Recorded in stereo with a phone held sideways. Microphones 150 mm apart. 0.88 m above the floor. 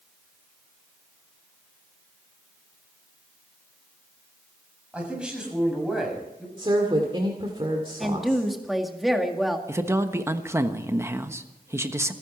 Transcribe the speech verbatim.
I think she's warmed away. Serve with any preferred sauce. And Dooms plays very well. If a dog be uncleanly in the house, he should disappear.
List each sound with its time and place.
4.9 s a man speaking: 10° right (ahead or behind), 6.5 m; by 6.5 s centre (ahead or behind), 6.5 m
6.6 s a woman speaking: 30° right (ahead or behind), 2 m
8.0 s a woman speaking: centre (ahead or behind), 1.9 m
9.7 s a man speaking: 15° right (ahead or behind), 1.2 m